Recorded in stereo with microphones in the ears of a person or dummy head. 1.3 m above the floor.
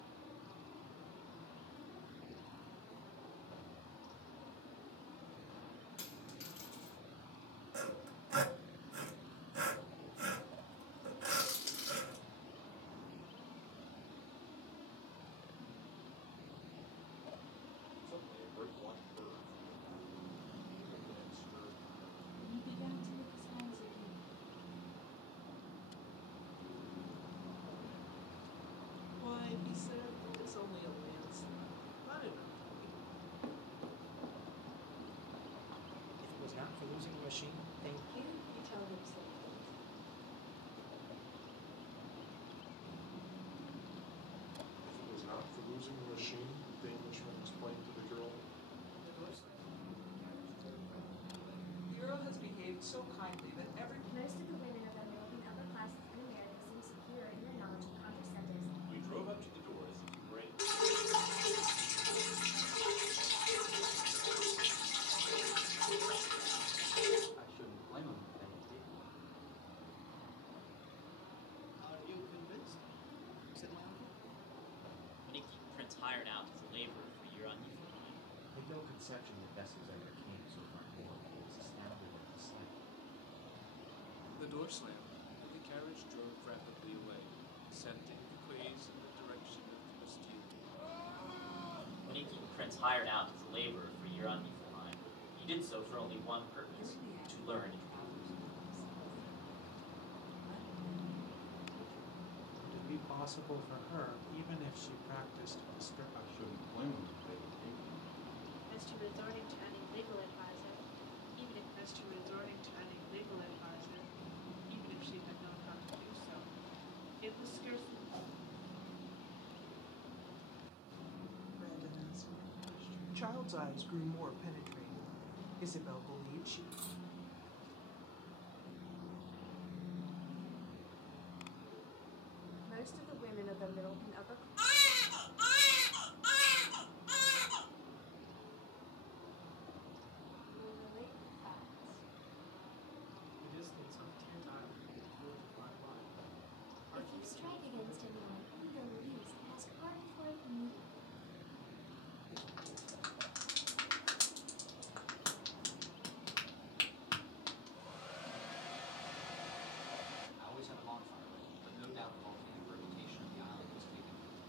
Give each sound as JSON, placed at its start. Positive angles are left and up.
{"t": 6.0, "sound": "a dropped coin", "side_deg": 35, "distance_m": 1.3}
{"t": 7.7, "sound": "sawing", "side_deg": -55, "distance_m": 1.3}
{"t": 11.3, "sound": "a crack", "side_deg": 15, "distance_m": 2.0}
{"t": 18.1, "sound": "a man speaking", "side_deg": -20, "distance_m": 3.5}
{"t": 22.4, "sound": "a woman speaking", "side_deg": 20, "distance_m": 1.2}
{"t": 29.2, "sound": "a woman speaking", "side_deg": 65, "distance_m": 1.0}
{"t": 33.1, "sound": "knocking", "side_deg": -70, "distance_m": 1.0}
{"t": 36.2, "sound": "a man speaking", "side_deg": -45, "distance_m": 0.5}
{"t": 38.1, "sound": "a woman speaking", "side_deg": -35, "distance_m": 2.5}
{"t": 44.9, "sound": "a man speaking", "side_deg": 20, "distance_m": 2.0}
{"t": 49.0, "sound": "a man speaking", "side_deg": -35, "distance_m": 3.5}
{"t": 51.9, "sound": "a woman speaking", "side_deg": 10, "distance_m": 2.5}
{"t": 54.1, "sound": "a woman speaking", "side_deg": 55, "distance_m": 1.1}
{"t": 58.9, "sound": "a man speaking", "side_deg": 15, "distance_m": 3.0}
{"t": 60.6, "sound": "dripping", "side_deg": 65, "distance_m": 1.0}
{"t": 67.4, "sound": "a man speaking", "side_deg": 10, "distance_m": 1.6}
{"t": 71.8, "sound": "a man speaking", "side_deg": 45, "distance_m": 0.7}
{"t": 75.2, "sound": "a man speaking", "side_deg": 40, "distance_m": 0.9}
{"t": 78.5, "sound": "a man speaking", "side_deg": -25, "distance_m": 0.7}
{"t": 84.4, "sound": "a man speaking", "side_deg": 80, "distance_m": 0.8}
{"t": 90.7, "sound": "crying", "side_deg": 15, "distance_m": 3.0}
{"t": 92.0, "sound": "a man speaking", "side_deg": 0, "distance_m": 3.0}
{"t": 96.8, "sound": "a woman speaking", "side_deg": -30, "distance_m": 3.5}
{"t": 102.6, "sound": "a man speaking", "side_deg": 55, "distance_m": 0.5}
{"t": 106.2, "sound": "a man speaking", "side_deg": 55, "distance_m": 1.6}
{"t": 108.7, "sound": "a woman speaking", "side_deg": 65, "distance_m": 1.4}
{"t": 111.8, "sound": "a woman speaking", "side_deg": -50, "distance_m": 1.0}
{"t": 118.1, "sound": "a whoosh", "side_deg": -75, "distance_m": 1.2}
{"t": 121.6, "sound": "a woman speaking", "side_deg": 20, "distance_m": 1.6}
{"t": 123.1, "sound": "a woman speaking", "side_deg": -15, "distance_m": 0.6}
{"t": 126.7, "sound": "a dropped coin", "side_deg": -35, "distance_m": 2.5}
{"t": 132.7, "sound": "a woman speaking", "side_deg": 10, "distance_m": 0.8}
{"t": 134.6, "sound": "a baby crying", "side_deg": 85, "distance_m": 1.4}
{"t": 140.4, "sound": "a woman speaking", "side_deg": 25, "distance_m": 1.6}
{"t": 143.4, "sound": "a man speaking", "side_deg": -75, "distance_m": 1.0}
{"t": 146.9, "sound": "a woman speaking", "side_deg": -70, "distance_m": 1.2}
{"t": 152.4, "sound": "a crack", "side_deg": 20, "distance_m": 1.0}
{"t": 157.7, "sound": "a hair dryer", "side_deg": 5, "distance_m": 0.9}
{"t": 160.4, "sound": "a man speaking", "side_deg": 10, "distance_m": 3.5}